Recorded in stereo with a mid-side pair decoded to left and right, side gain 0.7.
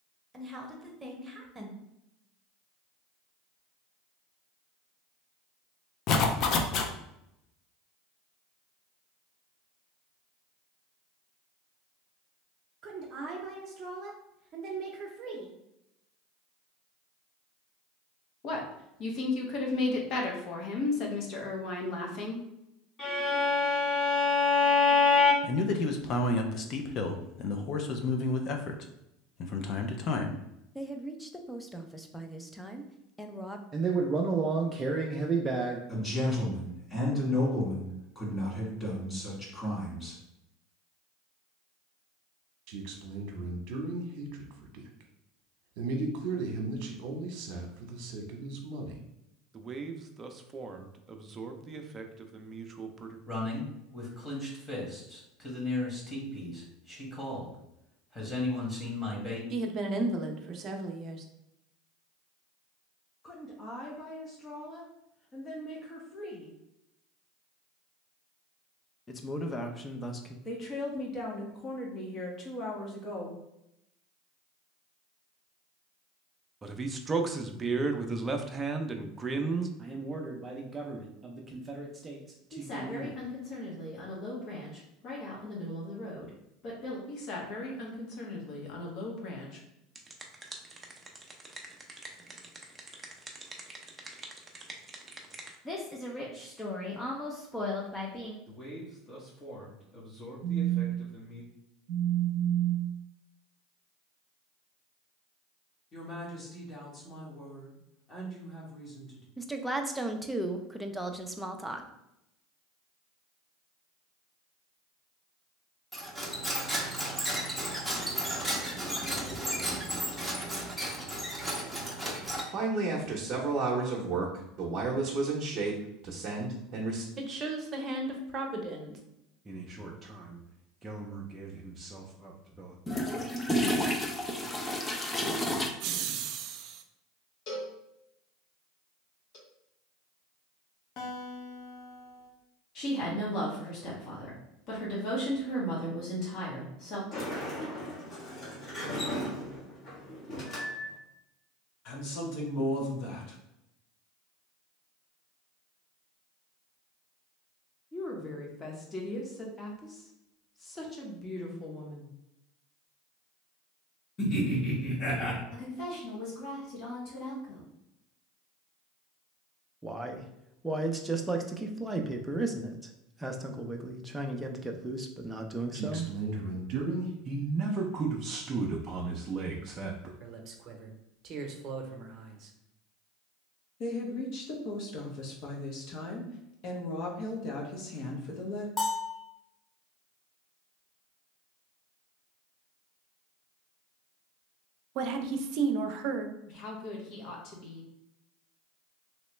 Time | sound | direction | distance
0.3 | a woman speaking | 15° right | 1.0 m
6.1 | a zipper | 55° left | 0.5 m
12.8 | a woman speaking | 45° right | 0.7 m
18.4 | a woman speaking | 55° left | 1.0 m
23.0 | a violin | 40° left | 1.3 m
25.4 | a man speaking | 50° left | 0.5 m
30.8 | a woman speaking | 5° left | 0.6 m
33.7 | a man speaking | 25° right | 0.5 m
35.9 | a man speaking | 20° left | 1.9 m
42.7 | a man speaking | 70° right | 0.9 m
49.5 | a man speaking | 30° right | 0.6 m
53.3 | a man speaking | 20° left | 1.6 m
59.5 | a woman speaking | 40° right | 0.7 m
63.2 | a woman speaking | 25° left | 0.8 m
69.1 | a man speaking | 20° left | 0.6 m
70.5 | a woman speaking | 35° left | 1.1 m
76.6 | a man speaking | 20° right | 0.6 m
79.8 | a man speaking | 20° right | 0.6 m
82.5 | a woman speaking | 55° left | 1.2 m
87.1 | a woman speaking | 60° left | 1.2 m
90.0 | a finger snap | 15° right | 0.6 m
95.7 | a woman speaking | 20° left | 0.7 m
98.5 | a man speaking | 30° left | 1.1 m
100.4 | a phone buzzing | 65° right | 0.6 m
105.9 | a woman speaking | 40° left | 1.7 m
109.4 | a woman speaking | 5° right | 0.5 m
115.9 | cutlery clinking | straight ahead | 0.9 m
122.5 | a man speaking | 45° right | 0.8 m
127.2 | a woman speaking | 30° right | 0.9 m
129.4 | a man speaking | 15° right | 0.6 m
132.9 | a toilet flushing | 15° left | 0.5 m
135.8 | laughter | 60° right | 0.5 m
137.5 | a cowbell | 70° left | 1.7 m
141.0 | a guitar | 55° left | 1.1 m
142.8 | a woman speaking | 50° left | 1.5 m
147.1 | a sliding door | 40° left | 1.2 m
151.8 | a man speaking | 60° left | 1.4 m
157.9 | a woman speaking | 20° left | 1.1 m
164.2 | laughter | 35° left | 1.6 m
165.5 | a woman speaking | 70° left | 1.5 m
169.8 | a man speaking | 5° right | 0.6 m
175.7 | a man speaking | 60° right | 1.1 m
177.2 | a man speaking | 35° right | 0.5 m
180.2 | a man speaking | 45° right | 0.9 m
183.8 | a woman speaking | 55° left | 1.1 m
188.8 | a bell | 15° left | 1.3 m
194.9 | a woman speaking | 65° right | 0.5 m
196.5 | a woman speaking | 60° left | 1.2 m